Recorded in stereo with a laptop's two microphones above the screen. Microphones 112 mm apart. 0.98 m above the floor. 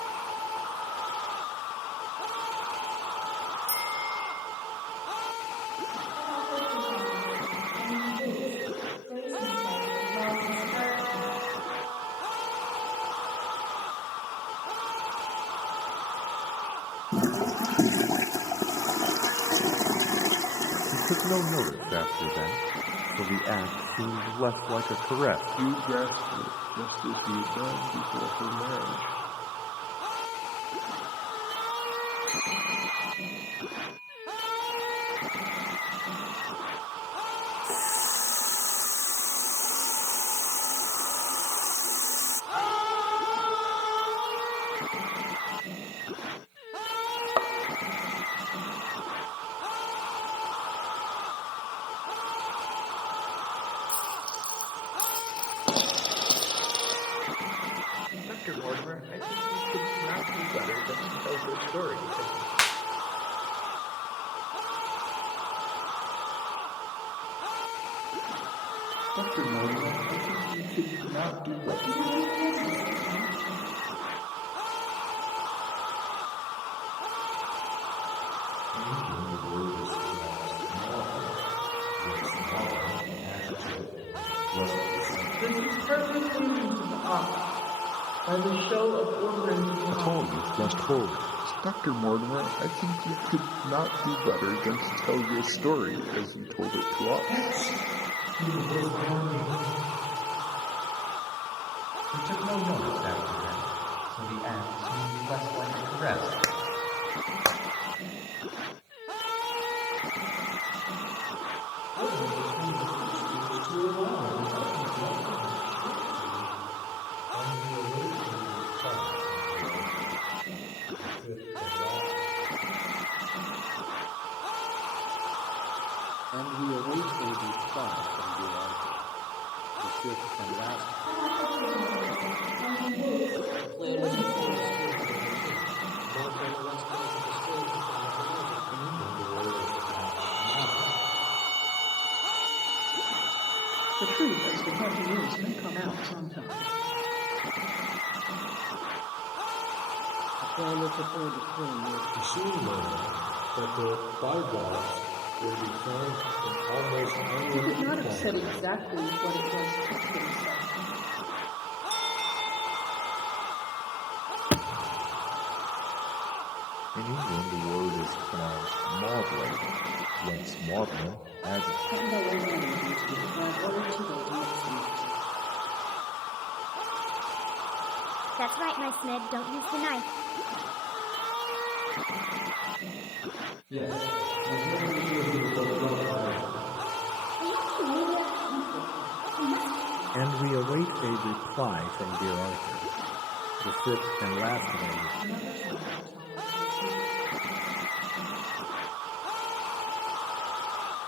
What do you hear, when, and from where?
3.7 s a bicycle bell: 75° left (ahead or behind), 4 m
6.1 s a woman speaking: 20° right (ahead or behind), 6 m
10.7 s a piano: 85° right, 7.5 m
17.1 s a toilet flushing: 30° left (ahead or behind), 0.5 m
20.9 s a man speaking: 20° left (ahead or behind), 0.6 m
25.6 s a man speaking: 15° left (ahead or behind), 1.2 m
32.3 s a bell: 10° right (ahead or behind), 2 m
37.6 s a running tap: 25° left (ahead or behind), 0.5 m
42.5 s a scream: 5° left (ahead or behind), 6 m
47.4 s a thud: 50° right (ahead or behind), 1.2 m
53.9 s a dropped coin: 45° left (ahead or behind), 3 m
58.3 s a man speaking: 10° left (ahead or behind), 3 m
62.6 s a clap: 5° left (ahead or behind), 0.6 m
69.2 s a man speaking: 70° right (ahead or behind), 2.5 m
71.8 s a woman speaking: 85° right, 9.5 m
78.7 s a man speaking: 85° right, 8 m
85.4 s a woman speaking: 10° right (ahead or behind), 3.5 m
89.9 s a man speaking: 5° right (ahead or behind), 0.8 m
91.6 s a man speaking: 35° right (ahead or behind), 1.1 m
97.3 s a man speaking: 75° right (ahead or behind), 8 m
102.1 s a man speaking: 5° right (ahead or behind), 7 m
106.4 s a clap: 30° right (ahead or behind), 1.0 m
112.0 s a man speaking: 65° left (ahead or behind), 6 m
117.3 s a man speaking: 80° left, 5 m
126.3 s a man speaking: 50° left (ahead or behind), 1.4 m
131.0 s a woman speaking: 85° right, 6.5 m
133.6 s a man speaking: 50° left (ahead or behind), 4 m
138.7 s a man speaking: 30° left (ahead or behind), 2 m
140.2 s a violin: 65° right (ahead or behind), 2 m
144.0 s a woman speaking: 10° right (ahead or behind), 1.8 m
150.4 s a man speaking: 15° left (ahead or behind), 1.3 m
152.2 s a man speaking: 80° right, 2 m
157.5 s a woman speaking: 35° left (ahead or behind), 1.8 m
161.9 s a bell: 70° right (ahead or behind), 2.5 m
164.5 s a thud: 10° right (ahead or behind), 0.5 m
166.9 s a man speaking: 30° left (ahead or behind), 0.7 m
171.9 s a woman speaking: 55° left (ahead or behind), 2.5 m
178.4 s a woman speaking: 10° left (ahead or behind), 0.7 m
183.7 s a man speaking: 60° right (ahead or behind), 10 m
187.4 s a woman speaking: 55° right (ahead or behind), 2.5 m
190.1 s a man speaking: 20° left (ahead or behind), 0.8 m
195.2 s a woman speaking: 55° right (ahead or behind), 9.5 m